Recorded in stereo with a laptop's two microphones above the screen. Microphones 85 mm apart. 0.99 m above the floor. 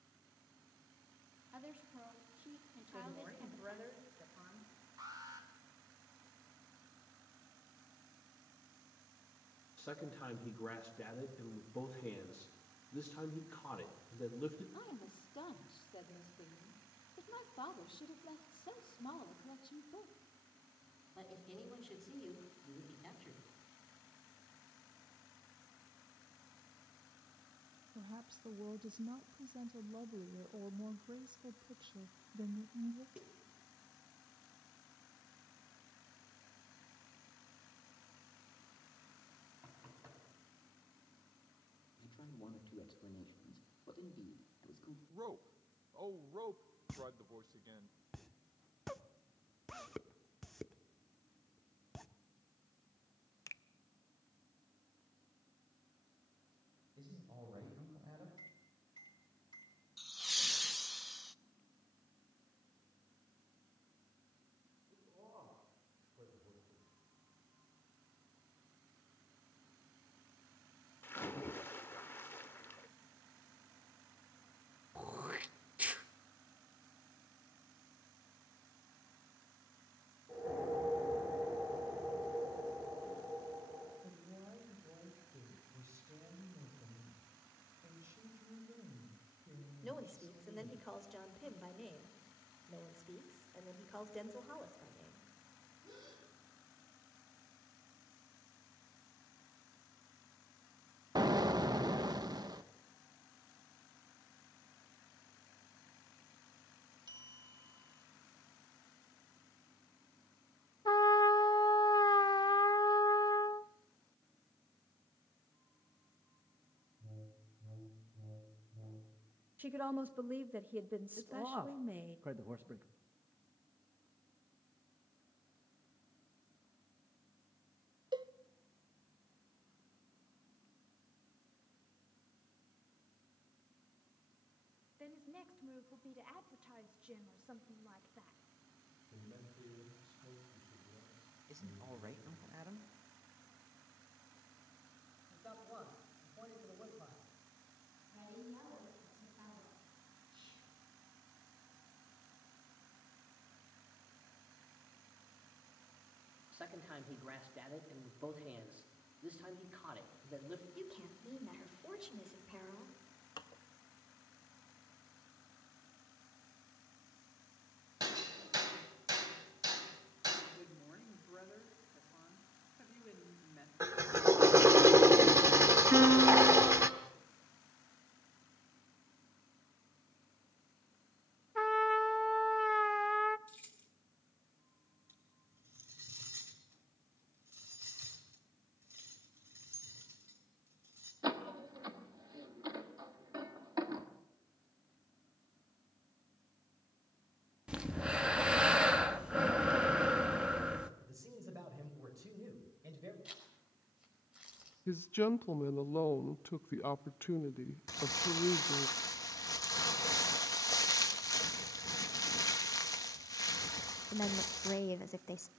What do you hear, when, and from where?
1.5 s a woman speaking: 20° right (ahead or behind), 3 m
2.9 s a woman speaking: 20° right (ahead or behind), 3.5 m
5.0 s an alarm: 50° right (ahead or behind), 5 m
9.8 s a man speaking: 10° left (ahead or behind), 1.8 m
14.7 s a woman speaking: 80° left, 2.0 m
21.1 s a woman speaking: centre (ahead or behind), 3.5 m
27.9 s a woman speaking: 65° right (ahead or behind), 0.5 m
33.2 s a snare drum: 15° right (ahead or behind), 7 m
39.6 s knocking: 30° right (ahead or behind), 8 m
42.0 s a man speaking: 70° left (ahead or behind), 2.5 m
45.1 s a man speaking: 50° right (ahead or behind), 0.6 m
46.9 s a pop: centre (ahead or behind), 0.7 m
53.5 s a finger snap: 40° left (ahead or behind), 0.6 m
57.0 s a man speaking: 65° right (ahead or behind), 5.5 m
58.4 s a microwave: 60° left (ahead or behind), 1.6 m
60.0 s laughter: centre (ahead or behind), 1.0 m
64.9 s a man speaking: 55° right (ahead or behind), 5 m
71.0 s a splash: 25° left (ahead or behind), 0.7 m
75.0 s throat clearing: 15° right (ahead or behind), 0.6 m
80.3 s a whoosh: 25° right (ahead or behind), 7.5 m
84.0 s a woman speaking: 35° right (ahead or behind), 6 m
89.8 s a woman speaking: centre (ahead or behind), 3.5 m
95.8 s a gasp: 55° right (ahead or behind), 9.5 m
101.2 s an explosion: 55° right (ahead or behind), 0.9 m
107.1 s a bell: 55° right (ahead or behind), 3 m
110.8 s a trumpet: 60° left (ahead or behind), 0.6 m
117.0 s a whoosh: 70° right (ahead or behind), 3 m
119.6 s a woman speaking: 20° right (ahead or behind), 1.0 m
121.2 s a man speaking: 25° right (ahead or behind), 1.0 m
128.1 s a cowbell: 60° right (ahead or behind), 0.5 m
135.0 s a woman speaking: 15° right (ahead or behind), 1.8 m
139.1 s a man speaking: 85° right, 5 m
141.5 s a man speaking: 40° right (ahead or behind), 1.5 m
145.3 s a man speaking: 5° right (ahead or behind), 3.5 m
148.1 s a woman speaking: 30° right (ahead or behind), 10 m
150.3 s whispering: 65° right (ahead or behind), 9 m
156.5 s a man speaking: 15° right (ahead or behind), 2.5 m
160.8 s a woman speaking: 10° right (ahead or behind), 4.5 m
163.4 s dishes clattering: 55° left (ahead or behind), 0.8 m
168.0 s hammering: 55° right (ahead or behind), 3.5 m
170.5 s a woman speaking: 15° left (ahead or behind), 2.5 m
173.8 s a drill: 35° right (ahead or behind), 0.9 m
175.9 s a piano: 40° right (ahead or behind), 8 m
181.6 s a trumpet: 5° right (ahead or behind), 0.6 m
183.5 s keys jangling: 20° left (ahead or behind), 1.7 m
185.1 s cutlery clinking: 30° right (ahead or behind), 2.5 m
191.2 s a door slam: 50° right (ahead or behind), 1.3 m
197.7 s breathing: 10° right (ahead or behind), 0.9 m
201.0 s a man speaking: 40° right (ahead or behind), 4.5 m
203.2 s a zipper: 10° right (ahead or behind), 5.5 m
204.9 s a woman speaking: 25° left (ahead or behind), 0.6 m
207.9 s crumpling: 45° left (ahead or behind), 1.7 m
214.1 s a woman speaking: 35° left (ahead or behind), 0.6 m